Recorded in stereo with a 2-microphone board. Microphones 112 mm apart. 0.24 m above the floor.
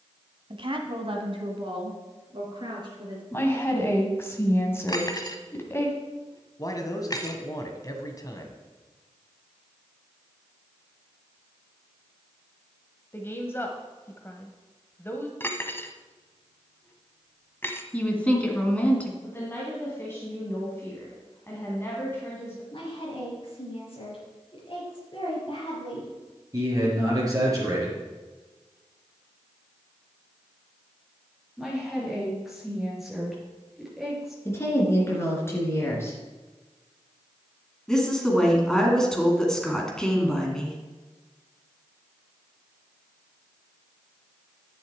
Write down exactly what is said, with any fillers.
A cat rolled up into a ball or crouched with its My head aches, he answered. It aches. Why do those that don't want it every time? The game's up, he cried. Those... You would think it romantic. But the Knight of the Fish knew no fear, and had never turned his... My head aches, he answered. It aches very badly. He had not exaggerated. My head aches, he answered. It aches. Containing the interval of two years. This is the way I was told that Scott came by me.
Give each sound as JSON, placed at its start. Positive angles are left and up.
{"t": 0.5, "sound": "a woman speaking", "side_deg": -45, "distance_m": 1.3}
{"t": 3.3, "sound": "a woman speaking", "side_deg": 20, "distance_m": 1.9}
{"t": 4.9, "sound": "cutlery clinking", "side_deg": 35, "distance_m": 0.9}
{"t": 6.6, "sound": "a man speaking", "side_deg": 35, "distance_m": 1.5}
{"t": 13.1, "sound": "a woman speaking", "side_deg": 20, "distance_m": 1.0}
{"t": 15.4, "sound": "cutlery clinking", "side_deg": 20, "distance_m": 0.9}
{"t": 17.9, "sound": "a woman speaking", "side_deg": 10, "distance_m": 2.0}
{"t": 19.2, "sound": "a woman speaking", "side_deg": 20, "distance_m": 1.9}
{"t": 22.7, "sound": "a woman speaking", "side_deg": 50, "distance_m": 5.0}
{"t": 26.5, "sound": "a man speaking", "side_deg": -35, "distance_m": 4.0}
{"t": 31.6, "sound": "a woman speaking", "side_deg": -5, "distance_m": 4.5}
{"t": 34.5, "sound": "a woman speaking", "side_deg": 20, "distance_m": 3.0}
{"t": 37.9, "sound": "a woman speaking", "side_deg": 5, "distance_m": 2.0}